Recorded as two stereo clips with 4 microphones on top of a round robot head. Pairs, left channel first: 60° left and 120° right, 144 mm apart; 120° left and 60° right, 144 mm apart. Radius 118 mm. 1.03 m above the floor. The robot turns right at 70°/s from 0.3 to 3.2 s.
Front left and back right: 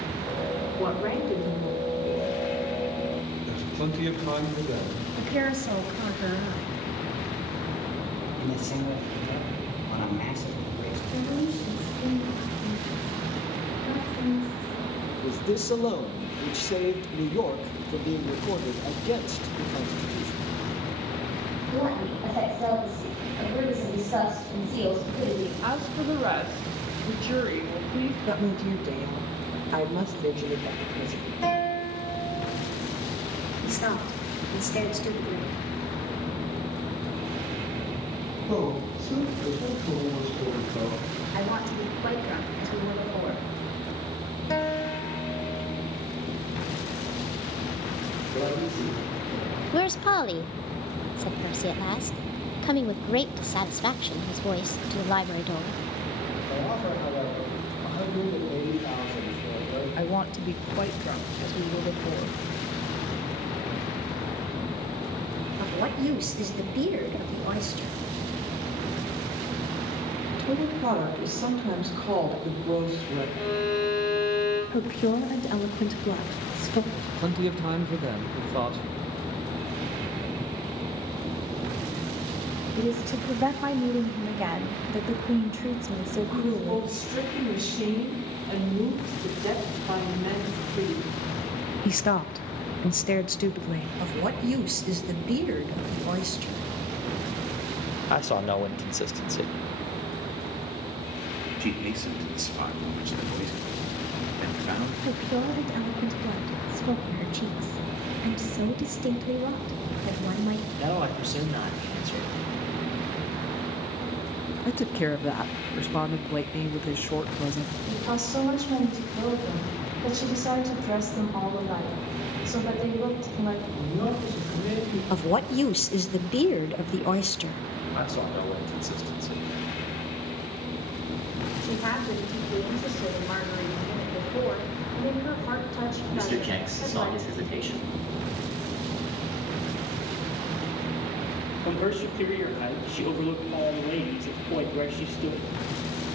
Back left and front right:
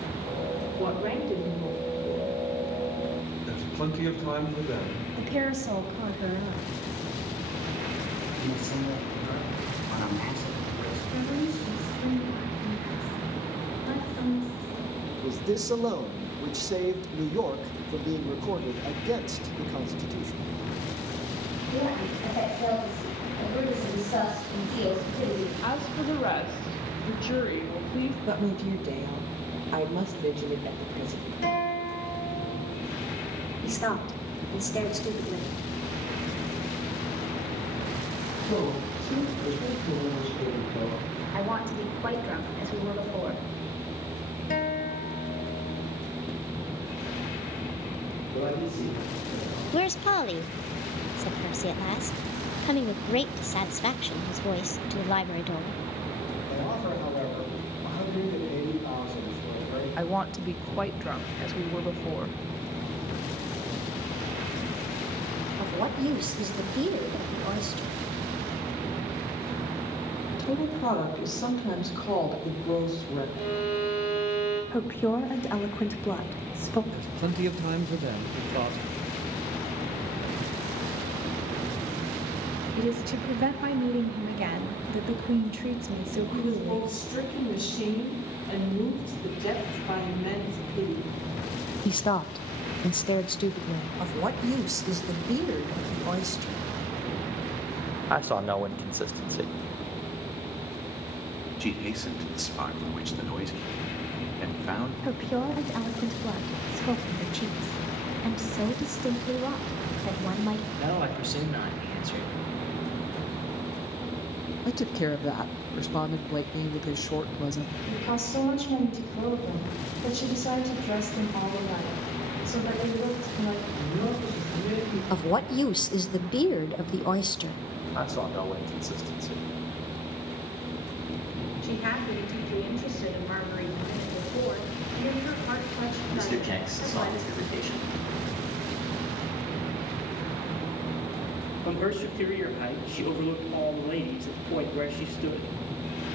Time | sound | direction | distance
0.8 | a woman speaking | 30° right | 4.5 m
3.5 | a man speaking | 165° right | 5 m
5.2 | a woman speaking | 100° right | 2 m
8.4 | a man speaking | 100° left | 5 m
11.1 | a woman speaking | 115° left | 4 m
15.1 | a man speaking | 10° left | 1.4 m
21.7 | a woman speaking | 165° left | 7 m
25.6 | a woman speaking | straight behind | 2.5 m
28.3 | a woman speaking | 100° right | 1.7 m
31.4 | a guitar | 135° left | 9.5 m
33.6 | a woman speaking | 55° left | 4 m
38.5 | a man speaking | 170° left | 5.5 m
41.3 | a woman speaking | 135° right | 4 m
44.5 | a guitar | 120° left | 1.2 m
48.3 | a man speaking | 150° left | 8.5 m
49.7 | a woman speaking | 100° left | 0.6 m
56.5 | a man speaking | 115° left | 6 m
60.0 | a woman speaking | 35° left | 0.9 m
65.6 | a woman speaking | 115° right | 2.5 m
70.3 | a woman speaking | 175° right | 2.5 m
73.4 | a violin | 150° left | 10 m
74.7 | a woman speaking | 50° left | 1.8 m
76.9 | a man speaking | 70° right | 0.9 m
82.8 | a woman speaking | 50° right | 1.6 m
86.3 | a woman speaking | straight behind | 8 m
91.8 | a woman speaking | 70° left | 0.9 m
94.0 | a woman speaking | 125° right | 1.5 m
98.1 | a man speaking | 20° left | 0.7 m
101.6 | a man speaking | 145° right | 2.5 m
105.0 | a woman speaking | 145° right | 1.7 m
110.8 | a man speaking | 85° right | 3.5 m
114.7 | a woman speaking | 115° left | 0.8 m
117.9 | a woman speaking | 175° left | 7.5 m
123.8 | a man speaking | 135° left | 9.5 m
125.1 | a woman speaking | 80° left | 1.0 m
128.0 | a man speaking | 55° left | 2.5 m
131.6 | a woman speaking | 125° left | 3.5 m
136.1 | a man speaking | 170° right | 7.5 m
141.7 | a man speaking | 100° left | 3 m